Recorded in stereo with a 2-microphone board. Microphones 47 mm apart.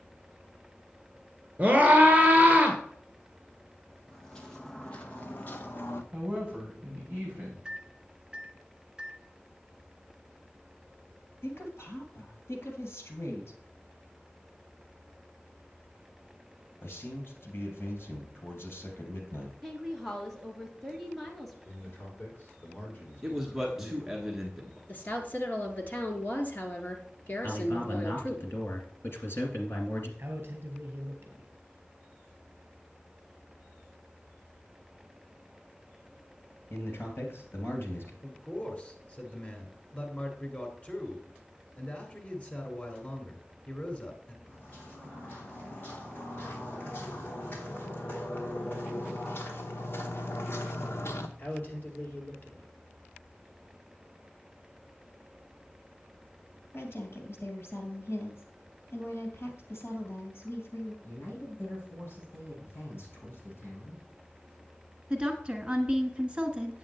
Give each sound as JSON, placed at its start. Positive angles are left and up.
{"t": 1.6, "sound": "a scream", "side_deg": -35, "distance_m": 1.6}
{"t": 4.1, "sound": "footsteps", "side_deg": 10, "distance_m": 1.9}
{"t": 6.1, "sound": "a woman speaking", "side_deg": -30, "distance_m": 6.5}
{"t": 7.7, "sound": "a microwave", "side_deg": -20, "distance_m": 0.8}
{"t": 11.4, "sound": "a woman speaking", "side_deg": 55, "distance_m": 2.0}
{"t": 16.8, "sound": "a man speaking", "side_deg": 50, "distance_m": 3.0}
{"t": 19.6, "sound": "a woman speaking", "side_deg": 0, "distance_m": 2.0}
{"t": 21.6, "sound": "a man speaking", "side_deg": 35, "distance_m": 4.0}
{"t": 23.2, "sound": "a man speaking", "side_deg": -10, "distance_m": 1.2}
{"t": 24.9, "sound": "a woman speaking", "side_deg": 35, "distance_m": 1.8}
{"t": 27.4, "sound": "a man speaking", "side_deg": 50, "distance_m": 2.0}
{"t": 30.2, "sound": "a man speaking", "side_deg": -40, "distance_m": 1.6}
{"t": 36.7, "sound": "a man speaking", "side_deg": 50, "distance_m": 2.5}
{"t": 38.2, "sound": "a man speaking", "side_deg": 20, "distance_m": 1.4}
{"t": 44.5, "sound": "footsteps", "side_deg": 35, "distance_m": 5.0}
{"t": 51.4, "sound": "a man speaking", "side_deg": 30, "distance_m": 3.0}
{"t": 56.7, "sound": "a woman speaking", "side_deg": 50, "distance_m": 2.5}
{"t": 61.0, "sound": "a man speaking", "side_deg": 45, "distance_m": 5.5}
{"t": 65.1, "sound": "a woman speaking", "side_deg": -25, "distance_m": 1.2}